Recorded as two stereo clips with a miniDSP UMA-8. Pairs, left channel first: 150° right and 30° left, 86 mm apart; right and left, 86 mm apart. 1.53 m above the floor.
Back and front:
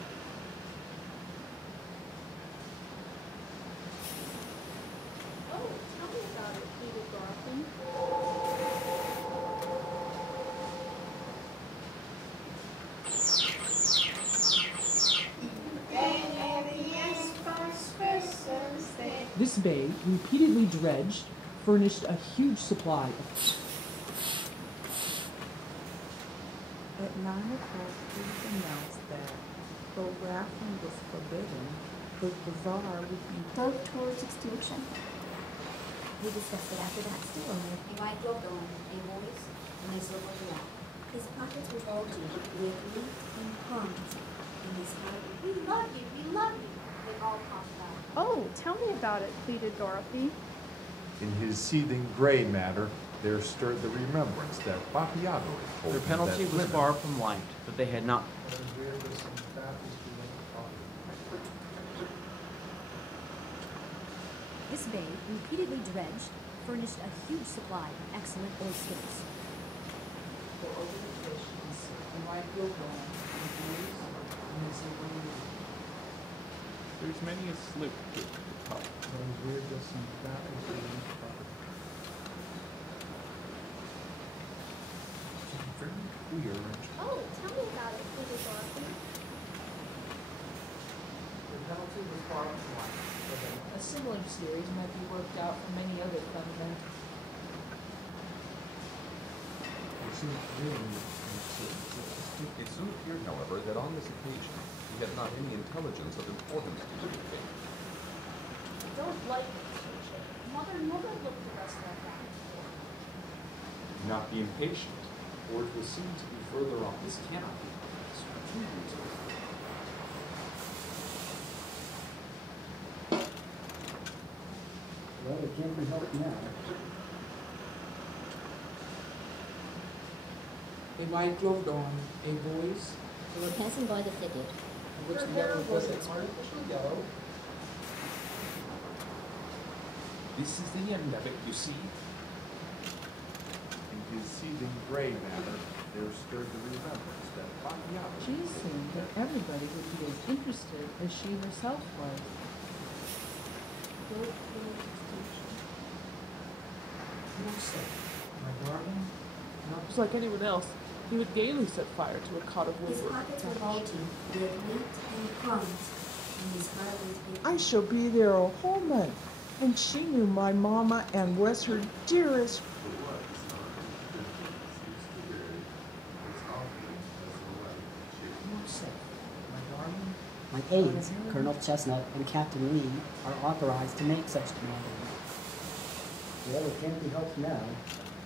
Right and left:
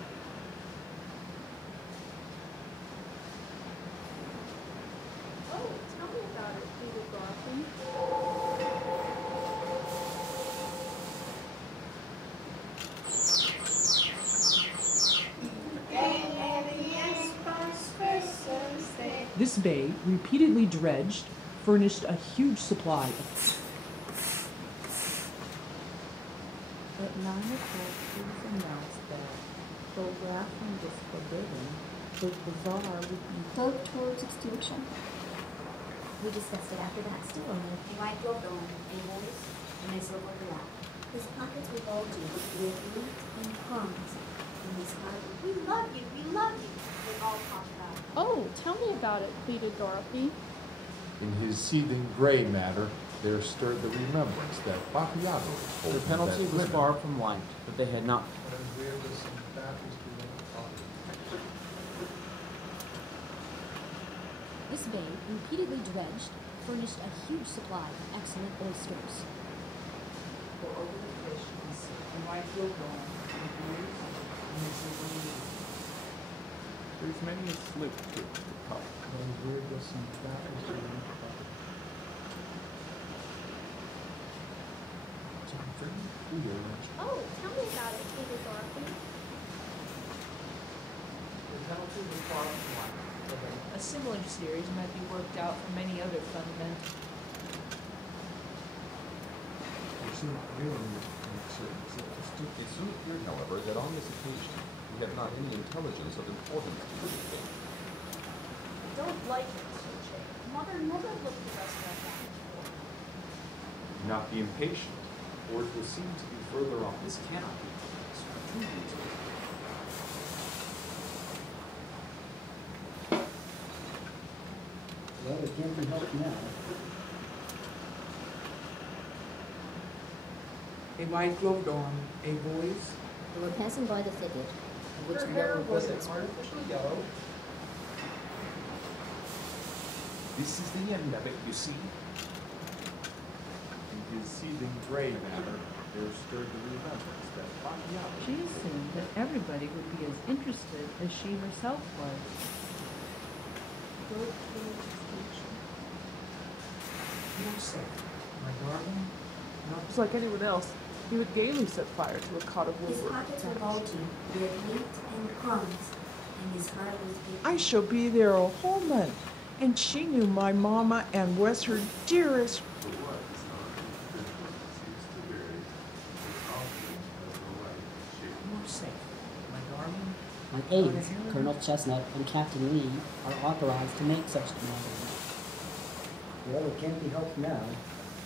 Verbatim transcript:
This bay, repeatedly dredged, furnished a huge supply of... At nine o'clock, it was announced that, though rafting was forbidden, the bazaar would be both towards extinction. We discussed it after that. Still only why broke on tables and they circled it out. His pockets were bulging with meat and crumbs. And he started, "We love you, we love you." They all talked about it. Oh, tell me about it, pleaded Dorothy. In his seething gray matter, there stirred the remembrance that Bappiato told him. The penalty was far from life, but they had not. This bay, repeatedly dredged, furnished a huge supply of excellent oysters. For over the fish and white biltong and views and Missouri. There's many a slip to the top. And weird with some fat and Oh, tell me about it, please, Dorothy. The penalty was far from life. A similar series might be worked out for many other fun events. It soon appeared, however, that on this occasion he had not any intelligence of importance to communicate. I don't like it, Mister Chip. Mother never looked at us like that before. Do not be impatient, or it will seem to be further off. This cannot be for two reasons. Well, it can't be helped now. A wife rode on, a voice. They were passing by the thicket, in which the yellow was artificial yellow. This is the end of it, you see. In his seething gray manner, there stirred the remembrance that Bappiato. She assumed that everybody would be as interested as she herself was. No, sir. My darling, not just like anyone else, he would gaily set fire to a cot of wood. His pockets were bulging with meat and crumbs, and his heart was beating. I shall be there a whole month, and she knew my mama and was her dearest. My aides, Colonel Chestnut and Captain Lee, are authorized to make such demands. Well, it can't be helped now.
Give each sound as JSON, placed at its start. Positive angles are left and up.
{"t": 5.5, "sound": "a woman speaking", "azimuth_deg": -140, "distance_m": 2.0}
{"t": 7.8, "sound": "a whoosh", "azimuth_deg": 170, "distance_m": 1.9}
{"t": 13.0, "sound": "an alarm", "azimuth_deg": 135, "distance_m": 1.7}
{"t": 15.4, "sound": "singing", "azimuth_deg": 50, "distance_m": 1.3}
{"t": 19.4, "sound": "a woman speaking", "azimuth_deg": -175, "distance_m": 0.5}
{"t": 23.4, "sound": "a splash", "azimuth_deg": 30, "distance_m": 0.5}
{"t": 27.0, "sound": "a woman speaking", "azimuth_deg": 85, "distance_m": 0.8}
{"t": 33.5, "sound": "a woman speaking", "azimuth_deg": -95, "distance_m": 1.0}
{"t": 36.2, "sound": "a woman speaking", "azimuth_deg": 65, "distance_m": 1.2}
{"t": 37.9, "sound": "a woman speaking", "azimuth_deg": -155, "distance_m": 2.5}
{"t": 41.1, "sound": "a woman speaking", "azimuth_deg": 45, "distance_m": 2.0}
{"t": 45.4, "sound": "a woman speaking", "azimuth_deg": 55, "distance_m": 4.0}
{"t": 48.2, "sound": "a woman speaking", "azimuth_deg": -95, "distance_m": 0.5}
{"t": 51.2, "sound": "a man speaking", "azimuth_deg": 80, "distance_m": 1.0}
{"t": 55.9, "sound": "a woman speaking", "azimuth_deg": 110, "distance_m": 0.7}
{"t": 58.4, "sound": "a man speaking", "azimuth_deg": 55, "distance_m": 3.5}
{"t": 64.7, "sound": "a woman speaking", "azimuth_deg": 85, "distance_m": 0.5}
{"t": 70.6, "sound": "a woman speaking", "azimuth_deg": -160, "distance_m": 2.0}
{"t": 72.1, "sound": "a woman speaking", "azimuth_deg": 40, "distance_m": 2.0}
{"t": 77.0, "sound": "a man speaking", "azimuth_deg": -55, "distance_m": 0.5}
{"t": 79.1, "sound": "a man speaking", "azimuth_deg": 80, "distance_m": 0.7}
{"t": 85.5, "sound": "a man speaking", "azimuth_deg": 90, "distance_m": 1.0}
{"t": 87.0, "sound": "a woman speaking", "azimuth_deg": -15, "distance_m": 0.8}
{"t": 91.5, "sound": "a woman speaking", "azimuth_deg": 65, "distance_m": 2.5}
{"t": 93.7, "sound": "a woman speaking", "azimuth_deg": 180, "distance_m": 1.3}
{"t": 100.0, "sound": "a man speaking", "azimuth_deg": 0, "distance_m": 1.5}
{"t": 102.6, "sound": "a man speaking", "azimuth_deg": -110, "distance_m": 1.0}
{"t": 108.8, "sound": "a woman speaking", "azimuth_deg": 40, "distance_m": 3.5}
{"t": 114.0, "sound": "a man speaking", "azimuth_deg": -160, "distance_m": 1.9}
{"t": 117.0, "sound": "a man speaking", "azimuth_deg": -135, "distance_m": 2.5}
{"t": 123.1, "sound": "a snare drum", "azimuth_deg": 15, "distance_m": 1.2}
{"t": 125.2, "sound": "a man speaking", "azimuth_deg": 35, "distance_m": 1.5}
{"t": 131.0, "sound": "a woman speaking", "azimuth_deg": 25, "distance_m": 1.6}
{"t": 133.3, "sound": "a woman speaking", "azimuth_deg": 45, "distance_m": 0.9}
{"t": 135.1, "sound": "a woman speaking", "azimuth_deg": 30, "distance_m": 3.0}
{"t": 140.4, "sound": "a man speaking", "azimuth_deg": 50, "distance_m": 1.5}
{"t": 143.9, "sound": "a man speaking", "azimuth_deg": 150, "distance_m": 1.4}
{"t": 148.2, "sound": "a woman speaking", "azimuth_deg": -160, "distance_m": 1.0}
{"t": 154.1, "sound": "a woman speaking", "azimuth_deg": 10, "distance_m": 2.0}
{"t": 157.3, "sound": "a man speaking", "azimuth_deg": 55, "distance_m": 3.5}
{"t": 159.9, "sound": "a woman speaking", "azimuth_deg": 45, "distance_m": 0.7}
{"t": 162.9, "sound": "a woman speaking", "azimuth_deg": 55, "distance_m": 4.0}
{"t": 167.4, "sound": "a woman speaking", "azimuth_deg": 170, "distance_m": 0.6}
{"t": 172.8, "sound": "a man speaking", "azimuth_deg": 45, "distance_m": 4.0}
{"t": 178.4, "sound": "a man speaking", "azimuth_deg": 175, "distance_m": 1.4}
{"t": 180.5, "sound": "a man speaking", "azimuth_deg": 80, "distance_m": 1.0}
{"t": 186.4, "sound": "a man speaking", "azimuth_deg": 160, "distance_m": 1.7}